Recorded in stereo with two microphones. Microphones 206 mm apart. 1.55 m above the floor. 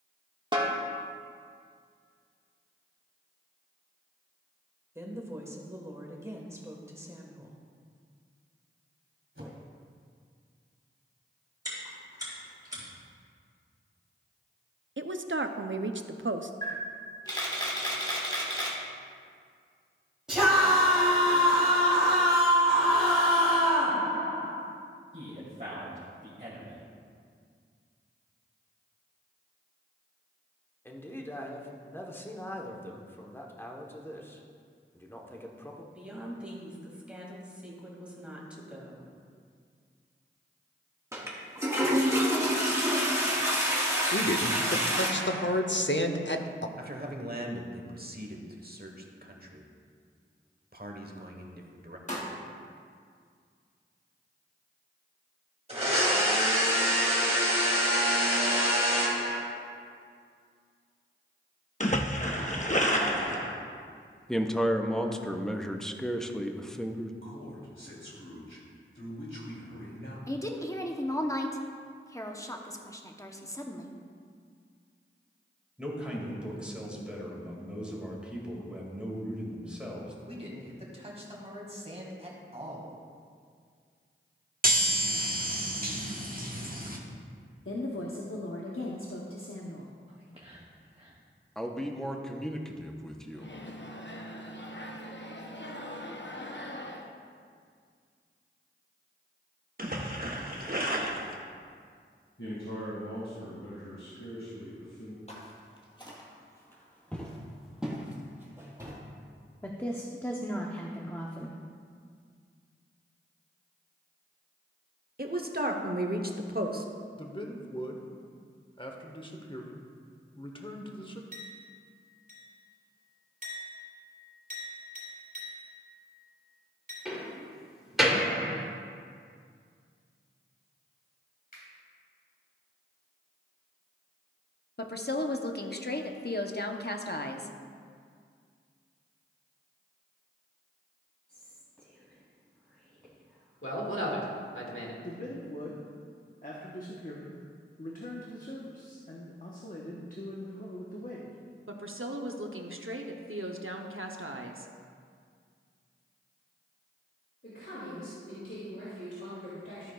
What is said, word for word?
Then the voice of the Lord again spoke to Samuel. It was dark when we reached the post. He had found the enemy. Indeed, I have never seen either of them from that hour to this. I do not think it probable. Beyond these, the scandalous secret was not to go. We didn't have to touch the hard sand at all. After having landed, they proceeded to search the country. Parties going in different directions. The entire monster measured scarcely a finger's cord, said Scrooge, through which we hurry now. And you didn't hear anything all night? Harold shot this question at Darcy suddenly. No kind of book sells better among those of our people who have no root in themselves. We didn't have to touch the hard sand at all. Then the voice of the Lord again spoke to Samuel. I'll be more communicative with you. The entire monster measures scarcely a finger. But this does not happen often. It was dark when we reached the post. The bit of wood, after disappearing, returned to the surface. But Priscilla was looking straight at Theo's downcast eyes. Well, what of it? I demanded. The bit of wood, after disappearing, returned to the surface and oscillated to and fro with the wave. But Priscilla was looking straight at Theo's downcast eyes. The Cummings may be taking refuge under protection.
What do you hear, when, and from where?
0.5 s a snare drum: 20° right (ahead or behind), 1.2 m
5.0 s a woman speaking: 15° right (ahead or behind), 1.3 m
9.3 s a whoosh: 70° right (ahead or behind), 2.5 m
11.7 s chewing: 20° right (ahead or behind), 3.5 m
15.0 s a woman speaking: 65° right (ahead or behind), 0.5 m
16.6 s a camera shutter: 20° left (ahead or behind), 1.5 m
20.3 s a scream: 5° right (ahead or behind), 3 m
25.1 s a man speaking: 35° right (ahead or behind), 2.5 m
30.9 s a man speaking: 10° left (ahead or behind), 1.0 m
36.0 s a woman speaking: 5° right (ahead or behind), 2 m
41.1 s a toilet flushing: 15° right (ahead or behind), 1.4 m
44.1 s a man speaking: 60° left (ahead or behind), 0.7 m
46.8 s a man speaking: 50° right (ahead or behind), 1.1 m
52.1 s a pop: 35° left (ahead or behind), 1.3 m
55.7 s a blender: 30° right (ahead or behind), 2.0 m
61.8 s a splash: 35° left (ahead or behind), 0.9 m
64.3 s a man speaking: centre (ahead or behind), 0.6 m
67.2 s a man speaking: 75° left (ahead or behind), 3 m
70.3 s a woman speaking: 15° left (ahead or behind), 0.8 m
75.8 s a man speaking: 5° right (ahead or behind), 2 m
80.2 s a man speaking: 30° right (ahead or behind), 1.9 m
84.6 s a chime: 45° right (ahead or behind), 1.2 m
87.7 s a woman speaking: 85° left, 0.8 m
90.1 s whispering: 25° right (ahead or behind), 0.8 m
91.5 s a man speaking: 5° left (ahead or behind), 0.7 m
93.3 s a microwave: 60° left (ahead or behind), 0.8 m
99.8 s a splash: 45° right (ahead or behind), 1.0 m
102.4 s a man speaking: 80° left, 1.7 m
105.3 s footsteps: 35° left (ahead or behind), 1.8 m; by 109.0 s 15° right (ahead or behind), 2.5 m
109.6 s a woman speaking: 10° left (ahead or behind), 0.7 m
115.2 s a woman speaking: 50° right (ahead or behind), 0.8 m
117.2 s a man speaking: 25° left (ahead or behind), 0.9 m
121.3 s a clink: 40° right (ahead or behind), 3 m
127.0 s a door slam: centre (ahead or behind), 2.5 m
131.5 s a finger snap: 45° left (ahead or behind), 4 m
134.8 s a woman speaking: 50° left (ahead or behind), 0.7 m
141.3 s whispering: 5° left (ahead or behind), 2.5 m
143.6 s a man speaking: 75° left (ahead or behind), 1.8 m
145.0 s a man speaking: 40° left (ahead or behind), 0.9 m
151.7 s a woman speaking: 80° right, 0.7 m
157.4 s a man speaking: 65° left (ahead or behind), 2.5 m